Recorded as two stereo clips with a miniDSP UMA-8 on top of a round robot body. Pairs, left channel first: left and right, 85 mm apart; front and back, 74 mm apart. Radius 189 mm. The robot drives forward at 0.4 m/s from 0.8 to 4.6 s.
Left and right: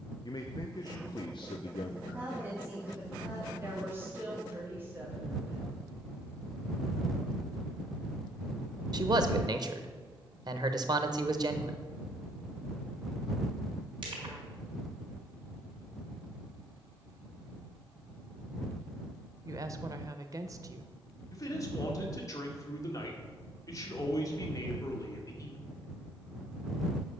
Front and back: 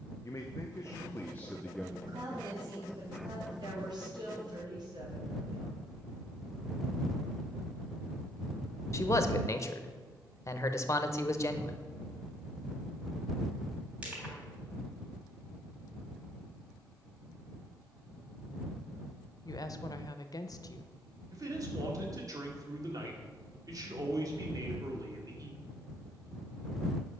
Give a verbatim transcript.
You may think it complete, said the young man. Calvin had seen to the cut. There were still thirty-seven of them. She was good-natured, and her despondency was genuine. You ask what I have against you. If it is wanted to drink through the night, it should always be made early in the evening.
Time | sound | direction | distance
0.2 | a man speaking | 50° left | 0.8 m
2.0 | a woman speaking | 165° right | 2.5 m
3.6 | a woman speaking | 155° right | 3 m
8.9 | a man speaking | 50° right | 0.9 m
14.0 | crushing | 110° right | 3 m
19.4 | a woman speaking | 40° right | 0.6 m
21.3 | a man speaking | 140° left | 1.9 m